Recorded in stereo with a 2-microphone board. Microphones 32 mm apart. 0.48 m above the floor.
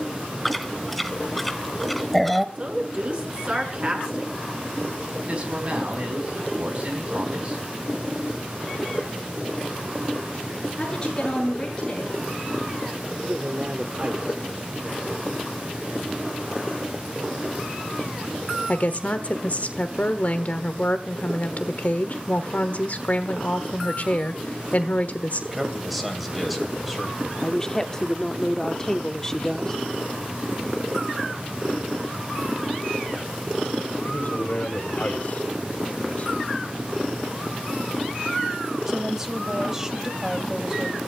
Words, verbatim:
So just sarcastic. This Mormel is, of course, in its August. How did you get on the rig today? It was a rather tight. I guess not, said Missus Pepper, laying down her work and coming up to the cage, while Phronsie, scrambling off from her chair, then hurried to the... Cover the sun's disk, sir. I wish Hepsy would not load our table as she does. So once your boys shoot the car, there was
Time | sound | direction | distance
0.5 | chewing | 5° left (ahead or behind) | 0.7 m
2.5 | a woman speaking | 45° right (ahead or behind) | 5 m
5.3 | a man speaking | 35° right (ahead or behind) | 4.5 m
10.8 | a woman speaking | 25° left (ahead or behind) | 7.5 m
13.2 | a man speaking | 40° right (ahead or behind) | 1.1 m
18.7 | a woman speaking | 50° left (ahead or behind) | 1.2 m
25.5 | a man speaking | centre (ahead or behind) | 3 m
27.4 | a woman speaking | 15° left (ahead or behind) | 0.9 m
34.1 | a man speaking | 50° left (ahead or behind) | 3 m
38.9 | a woman speaking | 20° right (ahead or behind) | 2.5 m